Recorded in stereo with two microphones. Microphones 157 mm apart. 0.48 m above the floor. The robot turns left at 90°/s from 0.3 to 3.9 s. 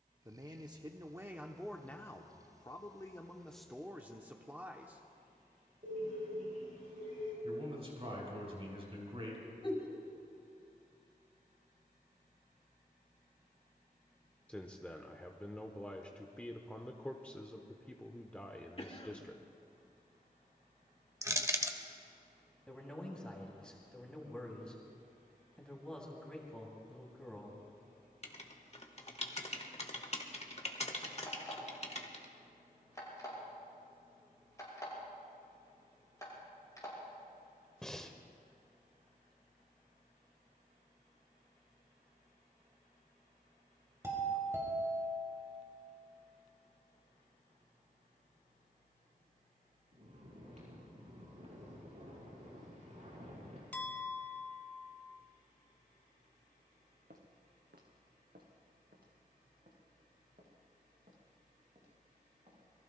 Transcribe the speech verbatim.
The man is hidden away on board now, probably among the stores and supplies. Your woman's pride towards me has been great. Since then, I have been obliged to feed upon the corpses of the people who die in this district. There were no anxieties, there were no worries, and there was a grateful little girl.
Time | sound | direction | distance
0.2 | a man speaking | 20° right (ahead or behind) | 0.7 m
5.8 | a bird | 50° right (ahead or behind) | 7 m
7.4 | a man speaking | 35° right (ahead or behind) | 5.5 m
9.6 | a giggle | 30° left (ahead or behind) | 4 m
14.5 | a man speaking | 10° left (ahead or behind) | 0.9 m
18.8 | a cough | 35° left (ahead or behind) | 1.6 m
21.2 | crushing | 20° right (ahead or behind) | 1.0 m
22.7 | a man speaking | 5° left (ahead or behind) | 2.5 m
28.2 | writing | 45° left (ahead or behind) | 1.4 m
31.3 | an alarm clock | 20° left (ahead or behind) | 5.5 m
37.8 | breathing | 5° left (ahead or behind) | 1.0 m
44.0 | a doorbell | 15° right (ahead or behind) | 5 m
49.9 | snoring | 50° right (ahead or behind) | 5 m
53.7 | a clink | 10° left (ahead or behind) | 0.8 m
57.1 | footsteps | 65° right (ahead or behind) | 2 m